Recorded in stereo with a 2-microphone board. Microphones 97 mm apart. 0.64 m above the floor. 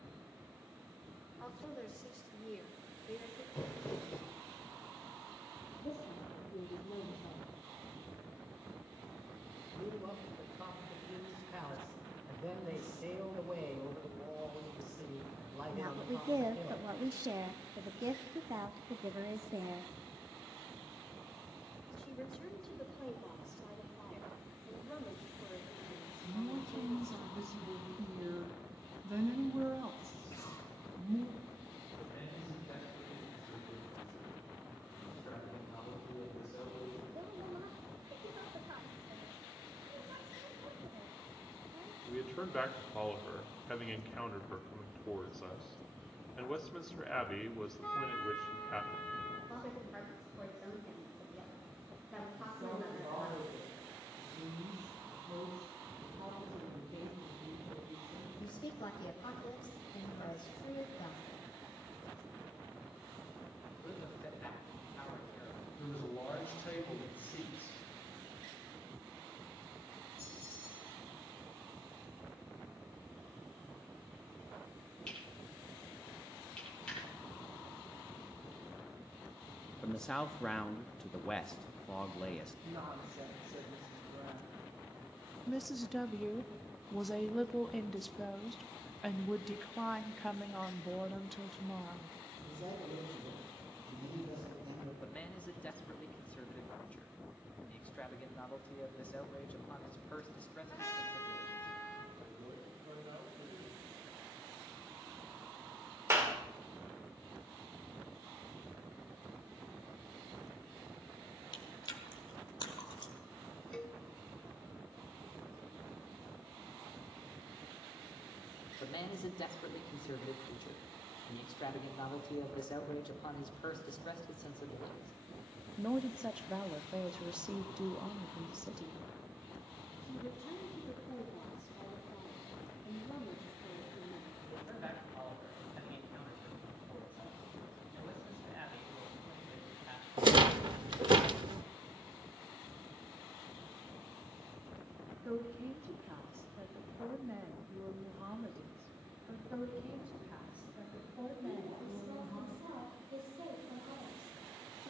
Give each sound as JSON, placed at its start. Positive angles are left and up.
{"t": 1.4, "sound": "a woman speaking", "side_deg": 10, "distance_m": 1.4}
{"t": 3.5, "sound": "crumpling", "side_deg": 20, "distance_m": 2.5}
{"t": 5.8, "sound": "a woman speaking", "side_deg": 45, "distance_m": 1.2}
{"t": 9.4, "sound": "a man speaking", "side_deg": -15, "distance_m": 2.5}
{"t": 15.7, "sound": "a woman speaking", "side_deg": -35, "distance_m": 0.7}
{"t": 22.0, "sound": "a woman speaking", "side_deg": 5, "distance_m": 2.5}
{"t": 26.2, "sound": "a woman speaking", "side_deg": -30, "distance_m": 1.2}
{"t": 30.3, "sound": "an explosion", "side_deg": 35, "distance_m": 4.0}
{"t": 32.0, "sound": "a man speaking", "side_deg": 30, "distance_m": 7.0}
{"t": 37.1, "sound": "a woman speaking", "side_deg": -45, "distance_m": 1.5}
{"t": 42.0, "sound": "a man speaking", "side_deg": 5, "distance_m": 1.4}
{"t": 47.8, "sound": "a trumpet", "side_deg": 15, "distance_m": 3.5}
{"t": 49.5, "sound": "a woman speaking", "side_deg": -5, "distance_m": 3.5}
{"t": 52.4, "sound": "a woman speaking", "side_deg": -85, "distance_m": 5.0}
{"t": 58.4, "sound": "a woman speaking", "side_deg": 55, "distance_m": 3.5}
{"t": 63.8, "sound": "a man speaking", "side_deg": 15, "distance_m": 8.5}
{"t": 65.8, "sound": "a man speaking", "side_deg": 20, "distance_m": 4.0}
{"t": 70.2, "sound": "a bell", "side_deg": -85, "distance_m": 5.5}
{"t": 75.1, "sound": "cutlery clinking", "side_deg": 10, "distance_m": 9.5}
{"t": 79.8, "sound": "a man speaking", "side_deg": 5, "distance_m": 0.5}
{"t": 82.6, "sound": "a woman speaking", "side_deg": -50, "distance_m": 1.5}
{"t": 85.5, "sound": "a woman speaking", "side_deg": 0, "distance_m": 0.5}
{"t": 92.3, "sound": "a man speaking", "side_deg": -65, "distance_m": 8.5}
{"t": 95.0, "sound": "a man speaking", "side_deg": 15, "distance_m": 1.2}
{"t": 100.7, "sound": "a trumpet", "side_deg": 30, "distance_m": 2.5}
{"t": 102.1, "sound": "a man speaking", "side_deg": -65, "distance_m": 4.5}
{"t": 106.1, "sound": "a clap", "side_deg": -30, "distance_m": 2.0}
{"t": 111.5, "sound": "chewing", "side_deg": 55, "distance_m": 1.7}
{"t": 113.7, "sound": "a cowbell", "side_deg": 10, "distance_m": 1.0}
{"t": 118.8, "sound": "a man speaking", "side_deg": 55, "distance_m": 1.4}
{"t": 125.8, "sound": "a woman speaking", "side_deg": -10, "distance_m": 0.7}
{"t": 130.0, "sound": "a woman speaking", "side_deg": 30, "distance_m": 1.5}
{"t": 134.4, "sound": "a man speaking", "side_deg": -20, "distance_m": 4.0}
{"t": 140.2, "sound": "a rattle", "side_deg": -60, "distance_m": 0.6}
{"t": 145.2, "sound": "a woman speaking", "side_deg": -25, "distance_m": 1.2}
{"t": 149.5, "sound": "a woman speaking", "side_deg": -15, "distance_m": 4.5}
{"t": 151.4, "sound": "a woman speaking", "side_deg": -85, "distance_m": 8.0}